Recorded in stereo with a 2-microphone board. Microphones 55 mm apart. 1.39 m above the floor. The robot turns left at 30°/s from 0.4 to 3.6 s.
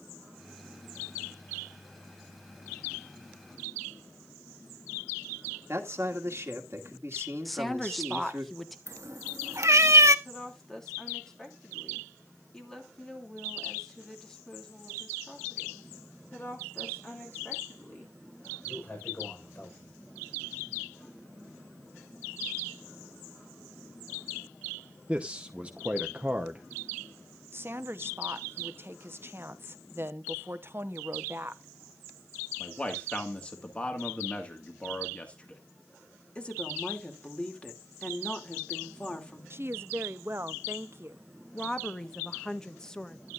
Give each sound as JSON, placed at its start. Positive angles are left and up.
{"t": 5.7, "sound": "a man speaking", "side_deg": -45, "distance_m": 1.9}
{"t": 7.5, "sound": "a woman speaking", "side_deg": 0, "distance_m": 1.4}
{"t": 8.9, "sound": "a cat meowing", "side_deg": -60, "distance_m": 1.2}
{"t": 10.2, "sound": "a woman speaking", "side_deg": 10, "distance_m": 2.5}
{"t": 16.3, "sound": "a woman speaking", "side_deg": 30, "distance_m": 3.5}
{"t": 18.6, "sound": "a man speaking", "side_deg": 35, "distance_m": 5.0}
{"t": 25.1, "sound": "a man speaking", "side_deg": -20, "distance_m": 0.9}
{"t": 27.5, "sound": "a woman speaking", "side_deg": -45, "distance_m": 0.9}
{"t": 32.6, "sound": "a man speaking", "side_deg": 20, "distance_m": 1.8}
{"t": 36.4, "sound": "a woman speaking", "side_deg": 20, "distance_m": 2.5}
{"t": 39.5, "sound": "a woman speaking", "side_deg": -45, "distance_m": 0.6}
{"t": 41.5, "sound": "a woman speaking", "side_deg": 10, "distance_m": 1.0}